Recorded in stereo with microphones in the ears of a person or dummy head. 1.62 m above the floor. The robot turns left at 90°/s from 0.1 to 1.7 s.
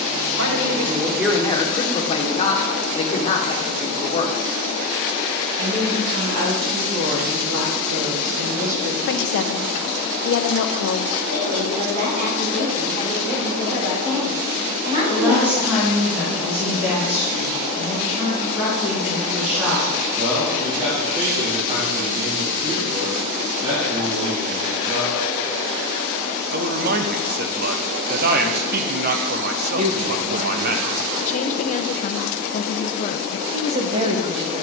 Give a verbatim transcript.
Minor changes here and there could proclaim you God, and it could not have the truth word. And then you come out of the glory in black clothes and whispered. twenty-seven. The other not called. The last time we met was in Backstreet, and then turned roughly into a shop. Well, we got to face it in the time for the beginning of the food order. That's when we think we can start. I will remind you, said Blood, that I am speaking not for myself, but for my master. Change began to come according to his word. He was a very good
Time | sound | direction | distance
0.4 | a man speaking | 95° right | 1.7 m
5.6 | a woman speaking | 65° right (ahead or behind) | 3.5 m
9.1 | a woman speaking | 60° left (ahead or behind) | 0.8 m
11.3 | a woman speaking | 45° right (ahead or behind) | 5 m
15.1 | a woman speaking | 10° right (ahead or behind) | 4 m
20.2 | a man speaking | 40° right (ahead or behind) | 2 m
26.5 | a man speaking | 50° right (ahead or behind) | 0.9 m
29.8 | a man speaking | 40° right (ahead or behind) | 1.3 m
31.2 | a woman speaking | 40° left (ahead or behind) | 0.9 m
33.5 | a woman speaking | 30° right (ahead or behind) | 1.2 m